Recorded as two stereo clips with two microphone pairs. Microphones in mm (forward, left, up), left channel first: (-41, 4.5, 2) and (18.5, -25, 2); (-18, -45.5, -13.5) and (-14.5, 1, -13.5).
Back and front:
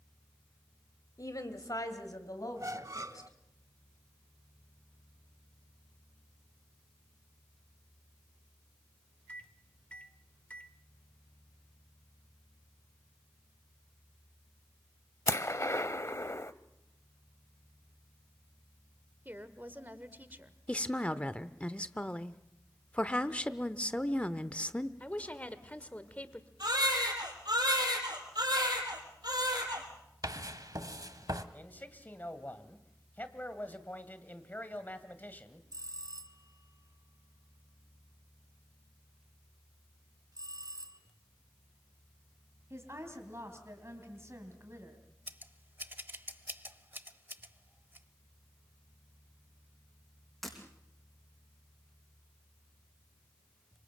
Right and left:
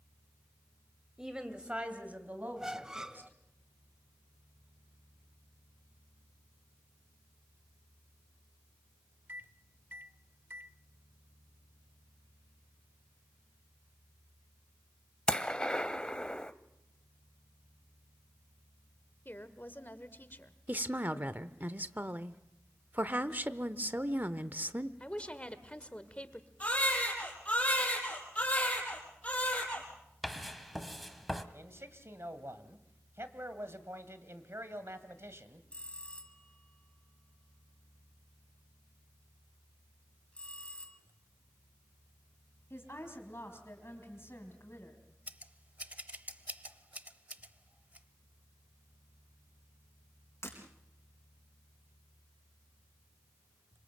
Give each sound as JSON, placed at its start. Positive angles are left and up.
{"t": 1.2, "sound": "a woman speaking", "azimuth_deg": 165, "distance_m": 2.5}
{"t": 2.6, "sound": "a squeak", "azimuth_deg": 5, "distance_m": 0.6}
{"t": 9.3, "sound": "a microwave", "azimuth_deg": 90, "distance_m": 0.8}
{"t": 15.3, "sound": "a gunshot", "azimuth_deg": -165, "distance_m": 0.8}
{"t": 19.2, "sound": "a woman speaking", "azimuth_deg": -80, "distance_m": 1.3}
{"t": 20.7, "sound": "a woman speaking", "azimuth_deg": 95, "distance_m": 0.9}
{"t": 25.0, "sound": "a woman speaking", "azimuth_deg": -145, "distance_m": 1.5}
{"t": 26.6, "sound": "a baby crying", "azimuth_deg": -35, "distance_m": 4.5}
{"t": 30.2, "sound": "writing", "azimuth_deg": -5, "distance_m": 1.2}
{"t": 31.5, "sound": "a man speaking", "azimuth_deg": 95, "distance_m": 1.8}
{"t": 35.7, "sound": "a bell", "azimuth_deg": -30, "distance_m": 1.8}
{"t": 42.7, "sound": "a woman speaking", "azimuth_deg": -70, "distance_m": 3.0}
{"t": 45.3, "sound": "scissors", "azimuth_deg": 30, "distance_m": 0.8}
{"t": 50.4, "sound": "breaking glass", "azimuth_deg": -120, "distance_m": 4.5}